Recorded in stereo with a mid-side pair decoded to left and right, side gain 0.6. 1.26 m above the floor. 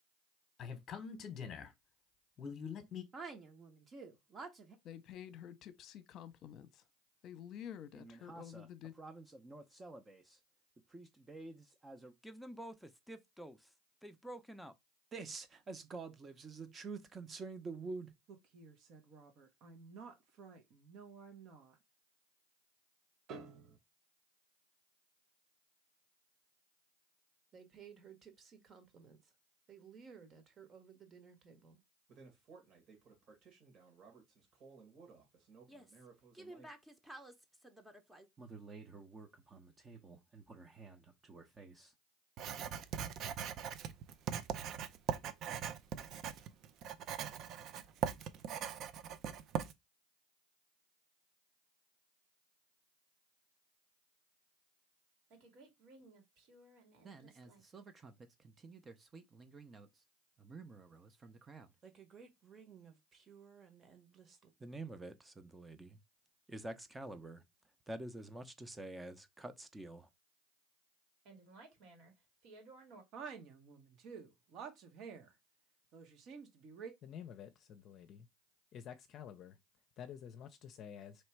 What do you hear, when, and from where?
0.6 s a man speaking: 40° left, 0.9 m
3.1 s a woman speaking: 40° right, 1.1 m
4.8 s a woman speaking: 60° left, 0.7 m
7.9 s a man speaking: 20° right, 0.7 m
12.2 s a man speaking: straight ahead, 0.7 m
15.1 s a man speaking: 30° right, 1.0 m
18.3 s a woman speaking: 60° right, 1.1 m
23.3 s a piano: 55° right, 0.8 m
27.5 s a woman speaking: 40° right, 1.4 m
32.1 s a man speaking: 50° right, 1.9 m
35.7 s a woman speaking: 10° right, 0.9 m
38.4 s a man speaking: 25° right, 0.8 m
42.4 s writing: 55° right, 0.5 m
55.3 s a woman speaking: 70° right, 2 m
57.0 s a man speaking: 30° right, 0.7 m
61.8 s a woman speaking: 35° right, 1.4 m
64.6 s a man speaking: 15° right, 0.7 m
71.2 s a woman speaking: 70° right, 2 m
73.1 s a woman speaking: 60° right, 1.4 m
77.0 s a man speaking: 55° left, 0.5 m